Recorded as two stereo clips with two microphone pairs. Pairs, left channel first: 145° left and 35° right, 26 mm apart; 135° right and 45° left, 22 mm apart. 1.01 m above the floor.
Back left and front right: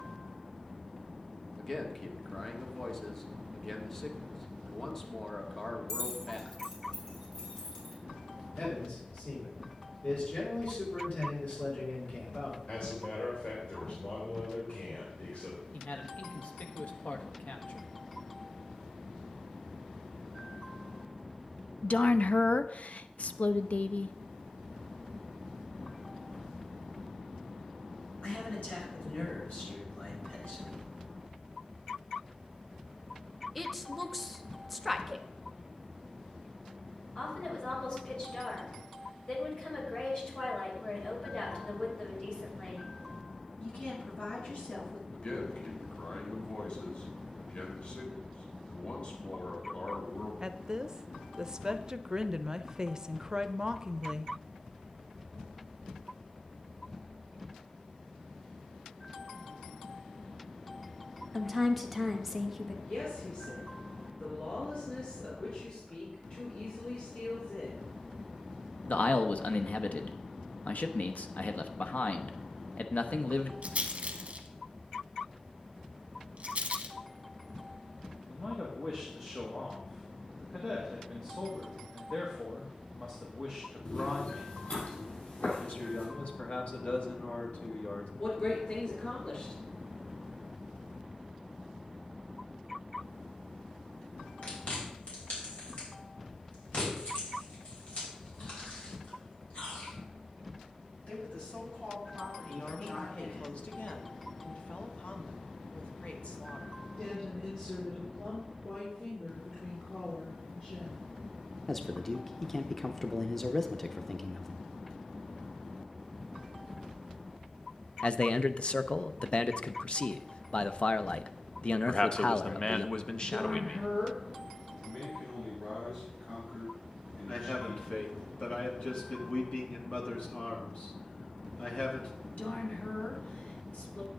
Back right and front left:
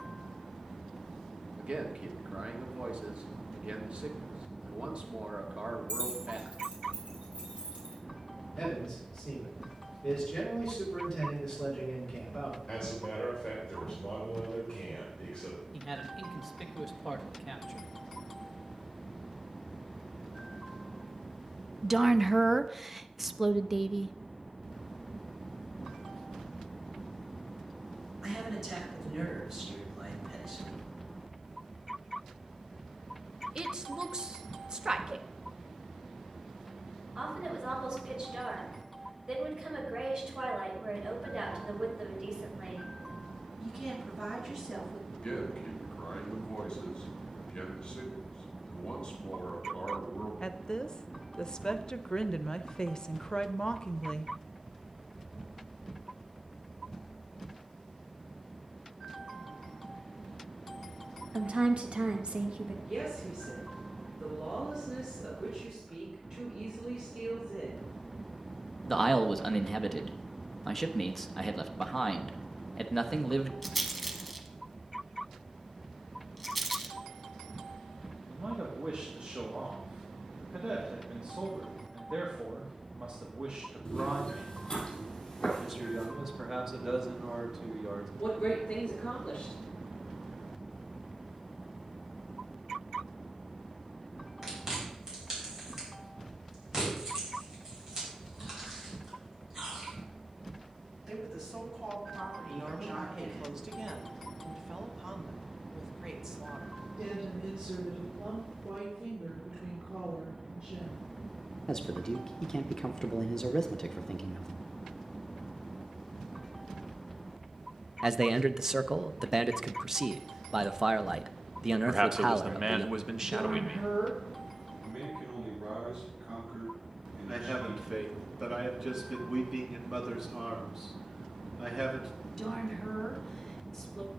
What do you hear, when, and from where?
1.6 s a man speaking: 75° left, 1.6 m
5.9 s keys jangling: 80° left, 4 m
8.6 s a man speaking: 160° left, 3.5 m
12.7 s a man speaking: 175° left, 4 m
15.7 s a man speaking: 135° left, 1.2 m
21.8 s a woman speaking: 130° left, 0.5 m
28.2 s a man speaking: 125° left, 4.5 m
33.5 s a woman speaking: 60° left, 0.8 m
37.1 s a woman speaking: 105° left, 4 m
43.6 s a woman speaking: 120° left, 6 m
45.1 s a man speaking: straight behind, 2.5 m
50.4 s a woman speaking: 85° right, 0.6 m
61.3 s a woman speaking: 60° left, 1.2 m
62.8 s a woman speaking: 105° left, 4 m
68.9 s a man speaking: 145° left, 0.8 m
73.6 s a rattle: 35° right, 1.0 m
78.3 s a man speaking: 85° left, 1.6 m
83.8 s footsteps: straight behind, 2 m; by 86.1 s 160° left, 3.5 m
85.6 s a man speaking: 120° left, 2 m
88.2 s a woman speaking: 160° right, 3 m
94.4 s chewing: 120° left, 4.5 m
101.1 s a woman speaking: 115° left, 6 m
102.5 s a woman speaking: 120° left, 1.5 m
107.0 s a woman speaking: 95° left, 3 m
111.7 s a man speaking: 150° right, 0.7 m
118.0 s a man speaking: 115° left, 0.5 m
121.9 s a man speaking: 105° left, 0.7 m
123.2 s a woman speaking: 105° left, 4.5 m
124.8 s a man speaking: 105° left, 5 m
127.3 s a man speaking: 115° left, 2 m
132.3 s a woman speaking: 155° left, 2.5 m